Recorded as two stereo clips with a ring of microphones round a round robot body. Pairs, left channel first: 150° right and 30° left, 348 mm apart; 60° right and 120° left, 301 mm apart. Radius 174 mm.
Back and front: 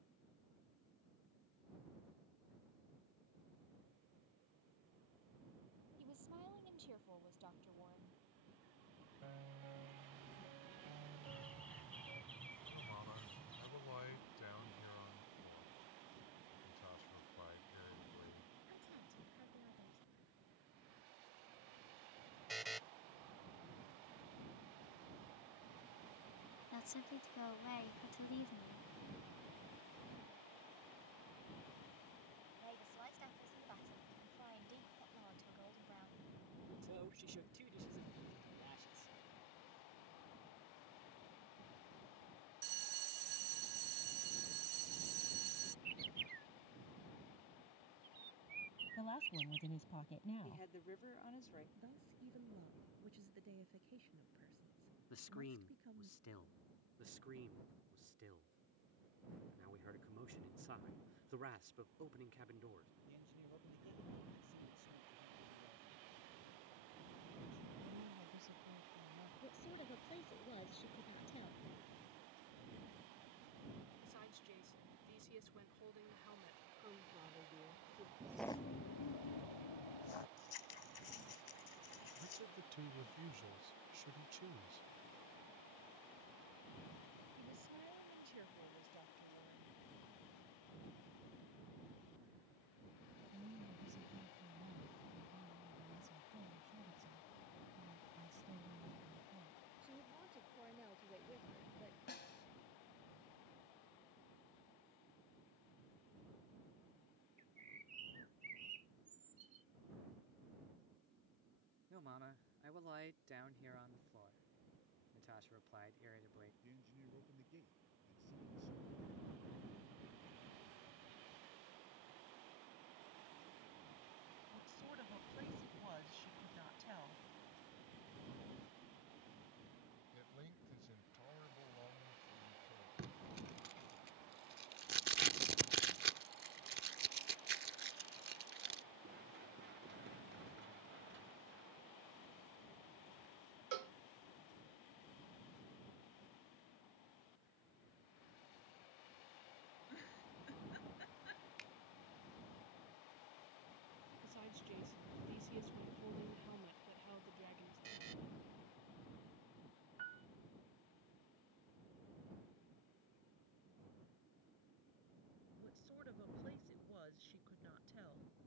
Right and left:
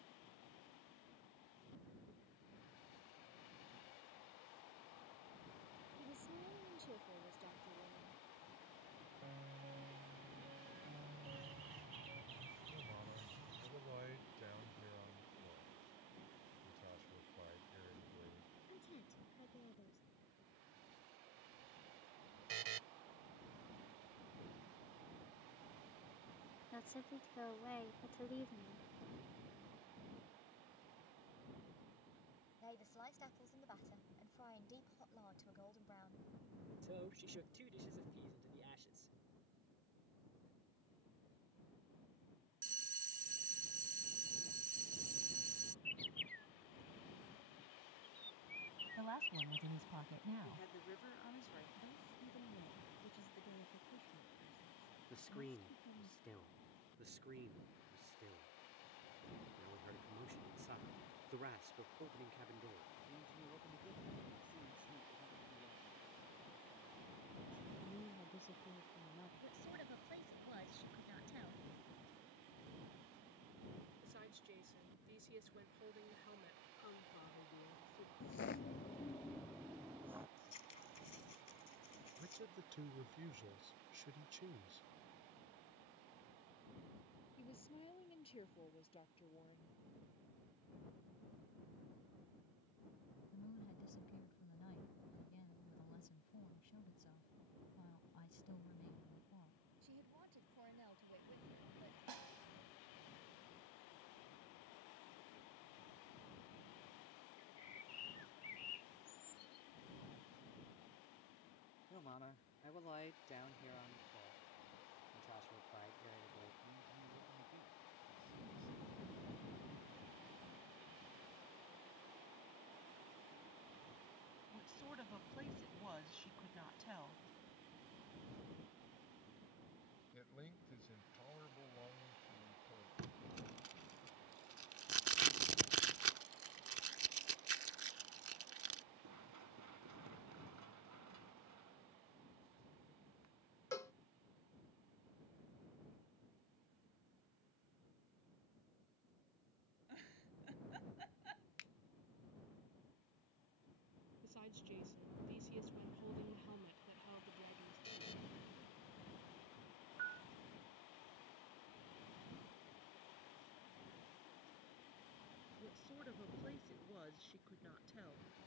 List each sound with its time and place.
6.0 s a woman speaking: 60° left
9.2 s a piano: 60° left
11.2 s a bird: 125° left
12.7 s a man speaking: straight behind
18.7 s a woman speaking: 10° left
22.5 s a buzzer: 120° left
26.7 s a woman speaking: 145° right
32.6 s a woman speaking: 20° left
36.8 s a man speaking: 65° left
42.6 s a bell: 55° left
45.9 s a bird: 20° left
49.0 s a woman speaking: 135° left
50.4 s a woman speaking: 90° right
51.8 s a woman speaking: 25° right
55.1 s a man speaking: 145° right
57.0 s a man speaking: 75° left
63.1 s a man speaking: 35° left
67.8 s a woman speaking: 25° left
69.4 s a woman speaking: 135° left
74.0 s a woman speaking: 70° left
76.8 s a woman speaking: 45° right
78.2 s footsteps: 35° right; by 80.3 s 155° right
80.4 s scissors: 135° right
82.2 s a man speaking: 70° left
87.4 s a woman speaking: 10° left
93.3 s a woman speaking: 40° right
99.8 s a woman speaking: 115° left
102.1 s a snare drum: 145° left
107.4 s a bird: 35° right
111.9 s a man speaking: 5° right
116.6 s a man speaking: 90° left
124.5 s a woman speaking: 35° left
130.1 s a man speaking: 25° left
133.0 s tape being pulled: 90° left
139.0 s running footsteps: 95° left; by 143.5 s 85° left
143.7 s a cowbell: 20° left
149.9 s a giggle: 150° left
151.6 s a finger snap: 60° right
154.2 s a woman speaking: 80° left
157.8 s a buzzer: 10° left
160.0 s a piano: 100° left
165.6 s a woman speaking: 30° left